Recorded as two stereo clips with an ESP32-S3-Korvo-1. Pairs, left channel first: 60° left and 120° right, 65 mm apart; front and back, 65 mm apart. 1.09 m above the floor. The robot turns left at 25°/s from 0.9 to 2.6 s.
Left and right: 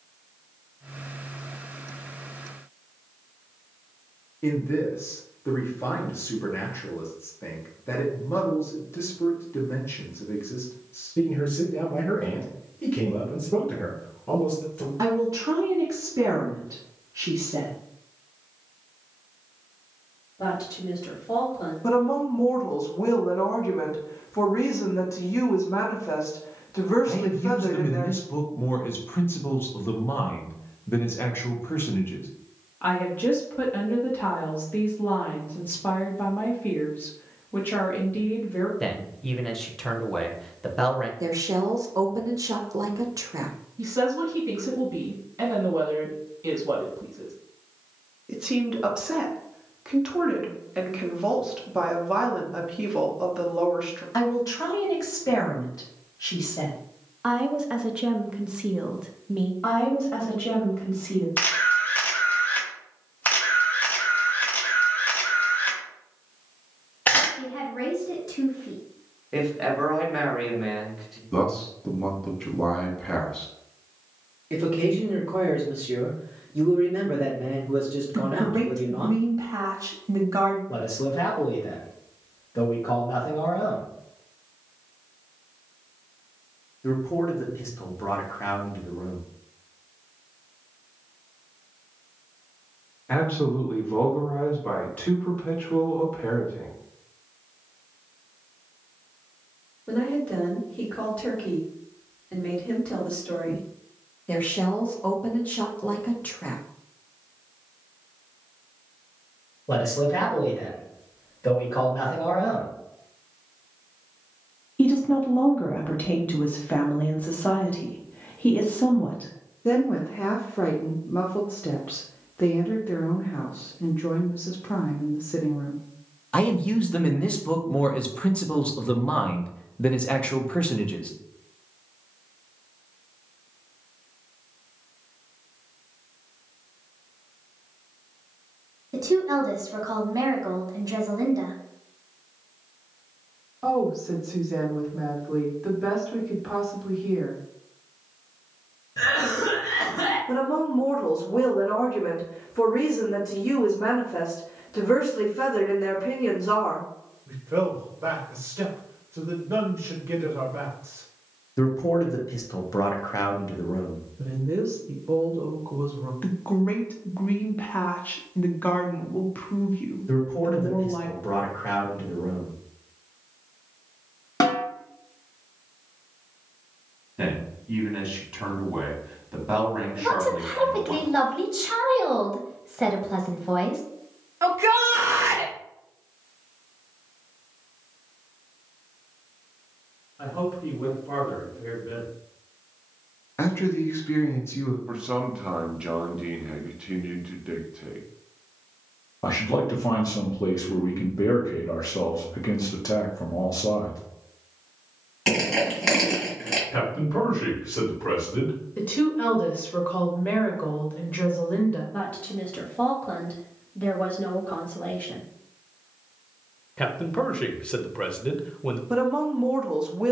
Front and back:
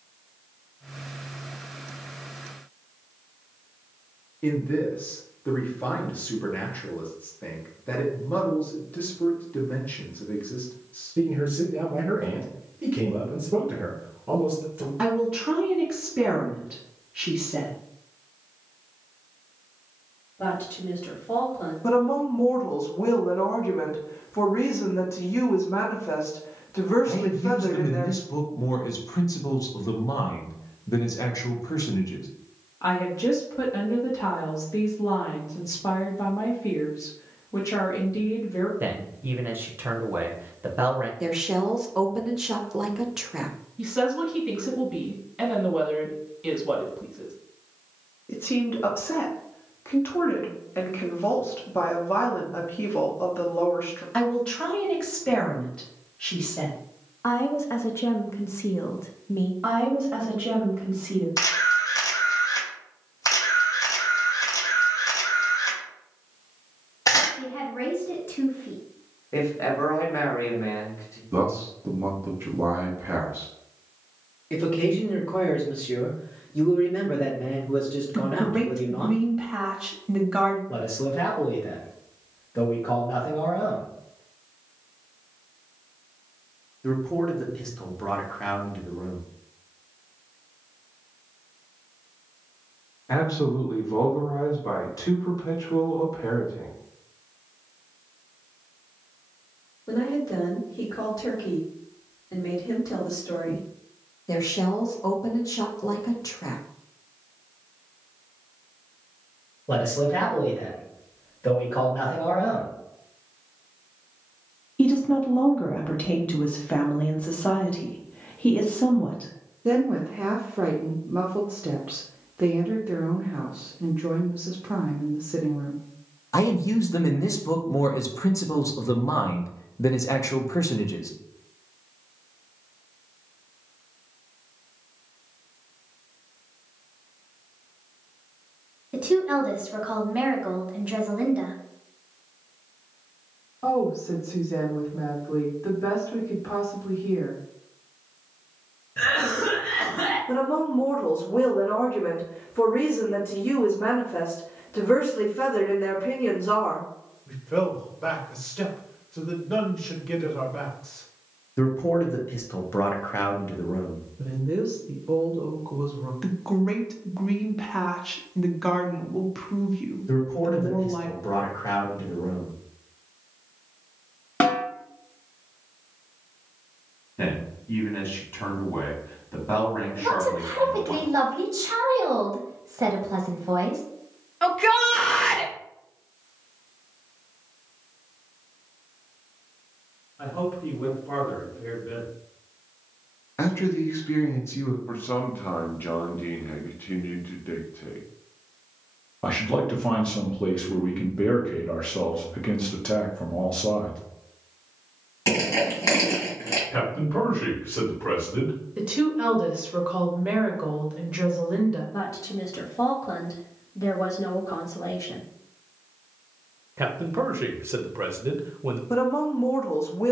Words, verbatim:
In this, the refined supernaturalists think that it muddles disparate dimensions of existence. Making her sit down by her aunt, he came up and spoke to her, almost th- I will try an experiment, she said. But to Mister Falkland, but among mortals will and argument, for reason that to you is manifest, diversely feathered in their... this book more as principles of the mind than as actual personages. I have just put under the tiles these lines inspired by my fears, which are indeed very... Then, even as she turned away, the bell rang. Their shells open and shut like a trap. He says what he thinks it will be, and then the weather is what it pleases. It seemed upset, contorted, and convulsed by a violent upheaval of the lower strength. I will try an experiment, she said. I was as a gem concealed, me. I was as a gem concealed. She had raised it two feet. If ever I marry a man... Thus the month of July passed. If occasion requires, monsieur, you will remember that man who has just gone out, will you not? The green patch in the garden. Let us live happily then, though we call nothing our own. The report of the pistol brought a crowd into the room. Absolutely vulgarized by too perpetual a parroting. When I had done, he called Turkey and made him tell the story. Their shells open and shut like a trap. Let us live happily then, though we call nothing our own. He does not longer appertain to his family and society. He is somewhat. Then with half-frightened, muffled steps, they entered their own house and joined Missus Prime in the sitting room. I have used them in this book more as principles of the mind than as actual personages. The two eldest were called Marigold and Dreselinda. Oh, said Suzanne with mad glee, the best we could possibly hear. But among mortals will and argument, for reason that to you is manifest, diversely feathered in their pinions are. We fell back a step, so that none should get at our backs. The report of the pistol brought a crowd into the room. But in this the old oak was wrong. The great green patch in the garden will prove you. The report of the pistol like... brought a crowd into the room. Then, even as she turned away, the bell rang sharply. What a perfectly lovely child, said a pleasant voice. Oh, God! I hope he went farther and fared better. After the experience you have... For some time, John Dean had continued to dictate. I should like to find some place where we can barricade ourselves against attack from all sides. Captain Pershing, said the president. The two eldest were called Marigold and Dreselinda. But to Mister Falkland, there was no consolation. Captain Pershing, said the president, when the... But among mortals will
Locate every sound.
4.4 s a man speaking: 50° left, 0.9 m
11.2 s a man speaking: 125° left, 1.4 m
15.0 s a woman speaking: 110° right, 1.0 m
20.4 s a woman speaking: 60° left, 1.7 m
21.8 s a woman speaking: 35° left, 1.0 m
27.1 s a man speaking: 10° left, 0.7 m
32.8 s a woman speaking: 5° left, 1.2 m
38.8 s a man speaking: 140° left, 0.7 m
41.2 s a woman speaking: 95° right, 0.6 m
43.8 s a woman speaking: 100° right, 1.3 m
48.3 s a woman speaking: 45° right, 0.9 m
54.1 s a woman speaking: 75° left, 1.4 m
57.2 s a woman speaking: 45° right, 0.6 m
59.6 s a woman speaking: 120° left, 1.1 m
61.4 s a camera shutter: straight ahead, 0.6 m
67.4 s a woman speaking: 55° left, 2 m
69.3 s a man speaking: 35° right, 1.2 m
71.3 s a man speaking: 135° left, 1.0 m
74.5 s a man speaking: 55° right, 0.9 m
78.1 s a woman speaking: 90° right, 1.1 m
80.7 s a man speaking: 45° left, 0.9 m
86.8 s a man speaking: 75° left, 1.0 m
93.1 s a man speaking: 5° right, 1.3 m
99.9 s a woman speaking: 10° right, 1.5 m
104.3 s a woman speaking: 5° right, 0.9 m
109.7 s a man speaking: 30° left, 1.6 m
114.8 s a woman speaking: 35° left, 0.6 m
119.7 s a woman speaking: 120° left, 0.5 m
126.3 s a man speaking: 10° right, 0.6 m
138.9 s a woman speaking: 110° right, 0.9 m
143.6 s a woman speaking: 25° right, 1.7 m
149.0 s a cough: 60° left, 1.0 m
150.3 s a woman speaking: 50° left, 1.3 m
157.3 s a man speaking: 80° right, 1.1 m
161.6 s a man speaking: 45° left, 0.7 m
164.2 s a woman speaking: 140° right, 0.5 m
166.2 s a woman speaking: 85° left, 0.5 m
170.1 s a man speaking: 10° left, 1.5 m
174.4 s a snare drum: 60° left, 1.3 m
177.2 s a man speaking: 45° right, 1.3 m
180.0 s a woman speaking: 145° left, 0.7 m
184.4 s a shout: 75° right, 0.9 m
190.2 s a man speaking: 55° left, 2.0 m
193.4 s a man speaking: 25° left, 0.6 m
194.9 s a man speaking: 50° right, 0.6 m
199.2 s a man speaking: 75° left, 0.6 m
205.3 s crushing: 20° right, 2.0 m
206.7 s a man speaking: 55° left, 1.8 m
208.8 s a woman speaking: 115° left, 1.0 m
211.9 s a woman speaking: 5° right, 1.2 m
216.8 s a man speaking: 135° left, 0.6 m
218.9 s a woman speaking: 45° right, 0.7 m